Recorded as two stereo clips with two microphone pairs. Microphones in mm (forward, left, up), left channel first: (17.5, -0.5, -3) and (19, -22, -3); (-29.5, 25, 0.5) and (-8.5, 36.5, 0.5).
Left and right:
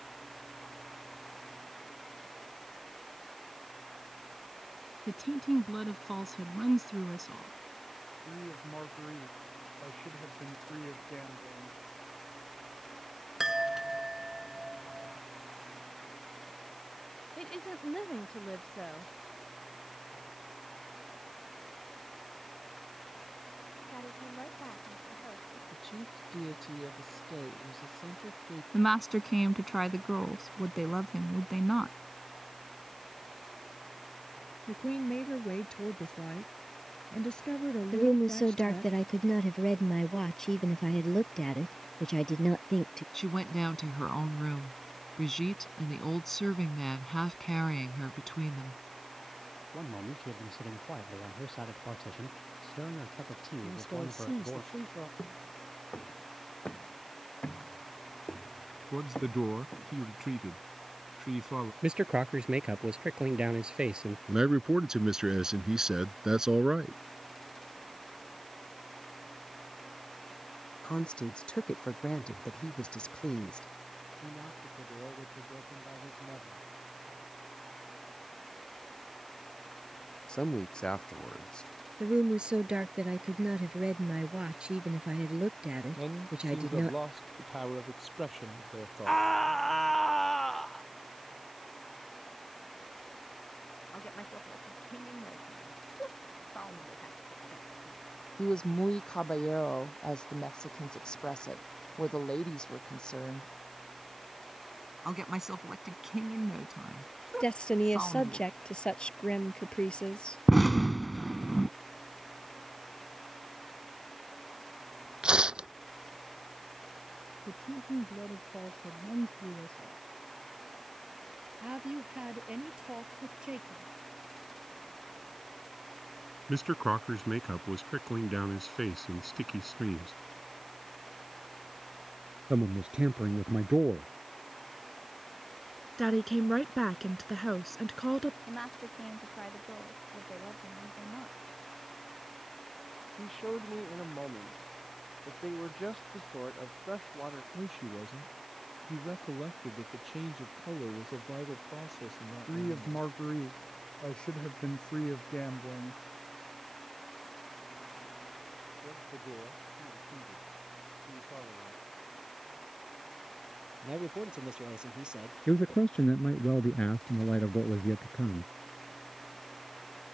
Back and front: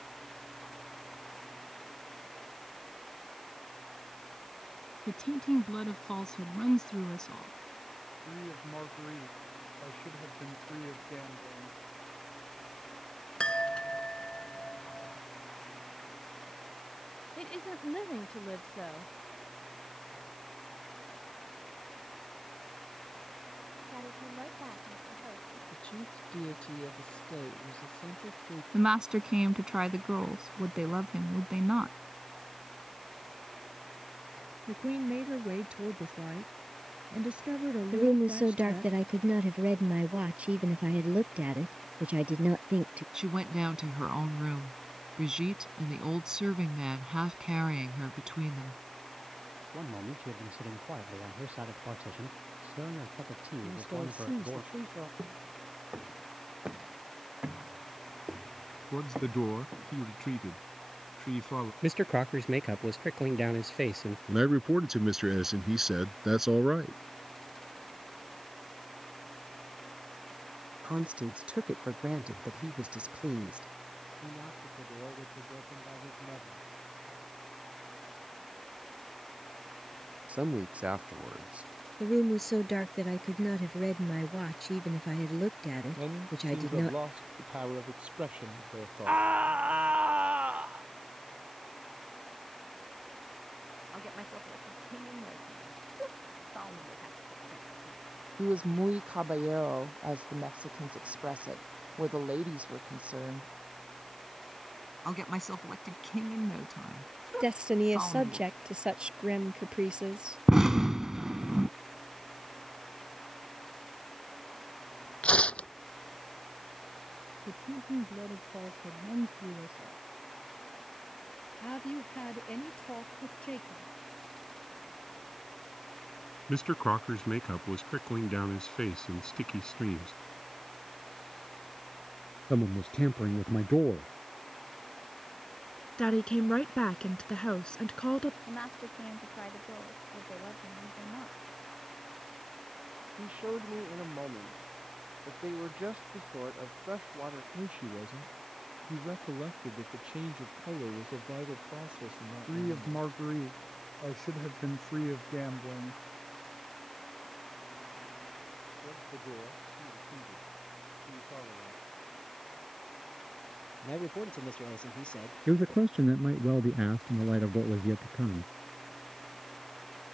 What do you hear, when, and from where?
5.1 s a woman speaking: 170° left
8.2 s a man speaking: 150° left
13.4 s a chime: 150° right
17.4 s a woman speaking: 150° left
23.9 s a woman speaking: 80° left
25.7 s a woman speaking: 170° left
28.7 s a woman speaking: 10° left
34.7 s a woman speaking: 50° left
37.9 s a woman speaking: 25° left
43.1 s a woman speaking: 30° left
49.7 s a man speaking: 15° left
53.6 s a woman speaking: 20° left
55.2 s footsteps: 70° left
58.9 s a man speaking: 135° right
61.8 s a man speaking: 60° right
64.3 s a man speaking: 40° right
70.8 s a woman speaking: 60° left
74.2 s a man speaking: 150° left
80.3 s a man speaking: 50° left
82.0 s a woman speaking: 70° right
86.0 s a man speaking: 5° right
89.1 s a scream: 10° left
93.9 s a woman speaking: 100° left
98.4 s a woman speaking: 45° left
105.0 s a woman speaking: 75° right
107.4 s a woman speaking: 70° left
110.5 s an explosion: straight ahead
115.2 s tearing paper: 125° right
117.5 s a woman speaking: 65° left
121.6 s a woman speaking: 125° right
126.5 s a man speaking: 175° left
132.5 s a man speaking: 110° right
136.0 s a woman speaking: 175° left
138.5 s a woman speaking: 165° left
143.2 s a man speaking: 10° left
147.5 s a man speaking: 5° right
152.5 s a man speaking: 125° left
158.8 s a man speaking: straight behind
163.8 s a man speaking: 125° right
165.5 s a man speaking: 85° left